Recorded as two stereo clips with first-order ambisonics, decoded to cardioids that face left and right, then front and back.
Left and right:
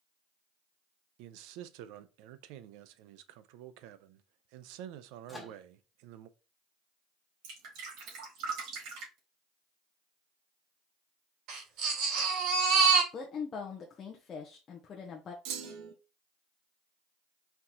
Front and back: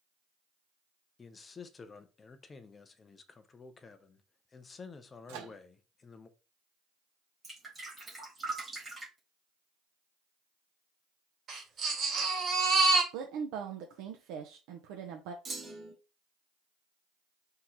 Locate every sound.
1.2 s a man speaking: 70° right, 0.5 m
5.3 s a microwave: 175° left, 1.1 m
7.4 s dripping: 105° right, 2.5 m
11.5 s a baby crying: 120° right, 3 m
13.1 s a woman speaking: 155° left, 0.7 m
15.4 s a clunk: 105° right, 0.8 m